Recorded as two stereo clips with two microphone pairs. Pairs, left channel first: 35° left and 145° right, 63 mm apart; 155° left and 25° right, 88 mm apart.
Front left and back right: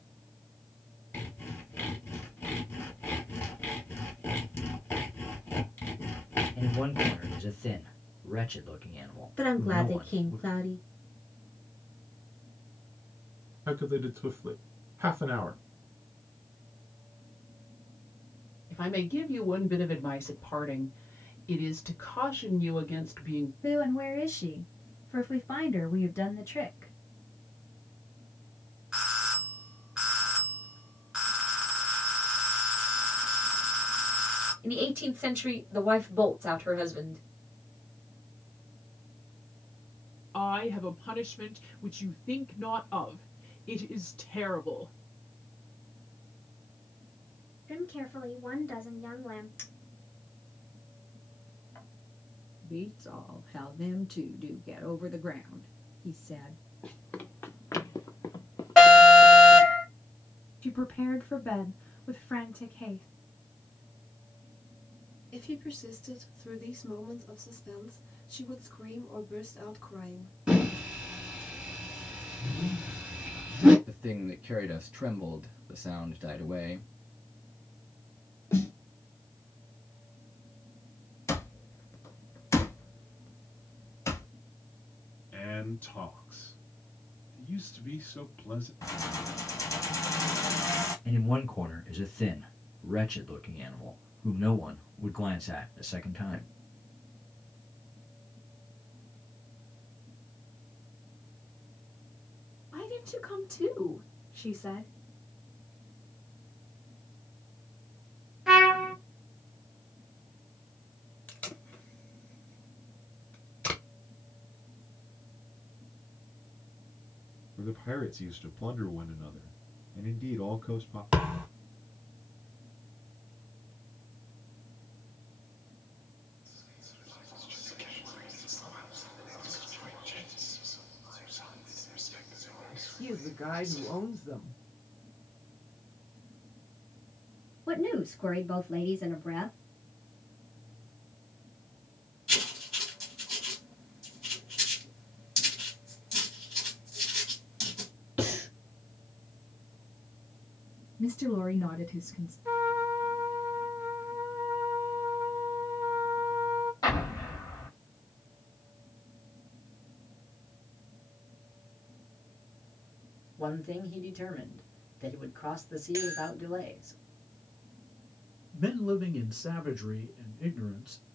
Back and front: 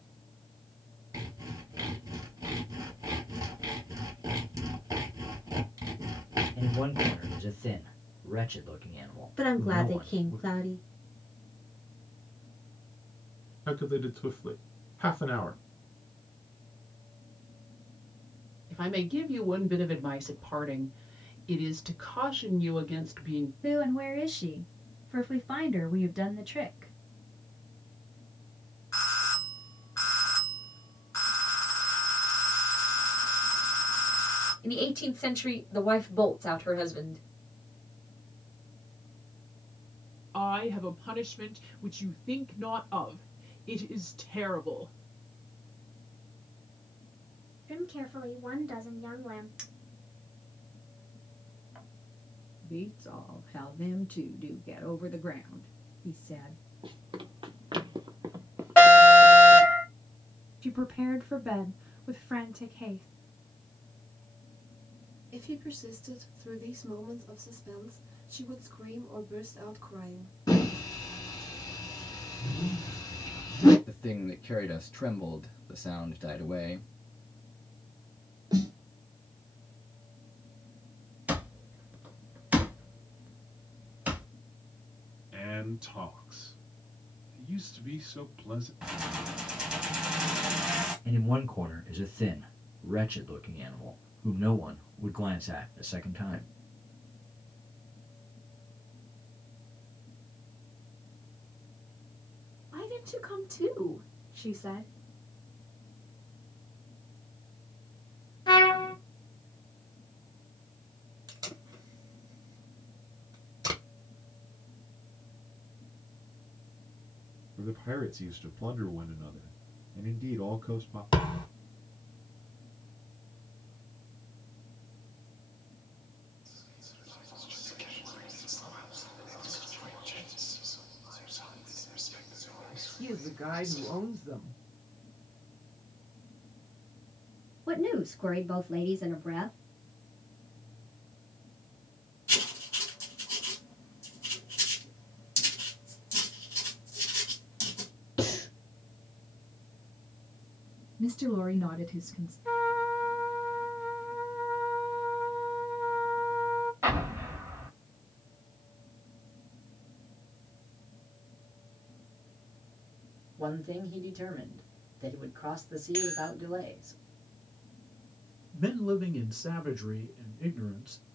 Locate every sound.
1.1 s sawing: straight ahead, 1.2 m
6.5 s a man speaking: 20° right, 1.4 m
9.4 s a woman speaking: 85° left, 1.4 m
13.7 s a man speaking: 145° right, 1.4 m
18.7 s a woman speaking: 55° left, 1.4 m
23.6 s a woman speaking: 55° left, 1.6 m
28.9 s a doorbell: 140° left, 2.0 m
34.6 s a woman speaking: 165° right, 1.5 m
40.3 s a woman speaking: 75° left, 1.1 m
47.7 s a woman speaking: 30° left, 1.7 m
49.6 s a clink: 45° left, 0.8 m
52.6 s a woman speaking: 115° left, 1.1 m
56.8 s running footsteps: 35° right, 0.9 m; by 59.7 s 65° left, 1.1 m
58.8 s an alarm: 120° left, 2 m
60.6 s a woman speaking: 35° left, 1.1 m
65.3 s a woman speaking: 10° right, 1.8 m
70.5 s a whoosh: 150° left, 1.4 m
73.9 s a man speaking: straight behind, 1.8 m
78.5 s a snare drum: 5° right, 0.8 m
81.3 s an alarm clock: 35° left, 0.7 m
85.3 s a man speaking: 35° left, 1.1 m
88.8 s keys jangling: 50° left, 1.4 m
91.0 s a man speaking: 40° right, 1.3 m
102.7 s a woman speaking: 25° right, 1.4 m
108.5 s a trumpet: 135° left, 0.5 m
111.3 s tape being pulled: 20° right, 1.1 m
117.6 s a man speaking: 20° right, 1.9 m
121.1 s a thud: 145° left, 1.1 m
126.5 s whispering: 75° left, 1.9 m
133.0 s a woman speaking: 35° left, 1.7 m
137.7 s a woman speaking: 40° left, 1.2 m
142.3 s writing: 120° left, 1.6 m
148.2 s breathing: 175° left, 1.2 m
151.0 s a woman speaking: 50° left, 2.0 m
152.4 s a trumpet: 95° right, 0.7 m
156.8 s an explosion: 35° left, 1.0 m
163.4 s a man speaking: 5° left, 1.4 m
165.9 s a bell: 145° right, 1.0 m
168.5 s a man speaking: 95° right, 1.1 m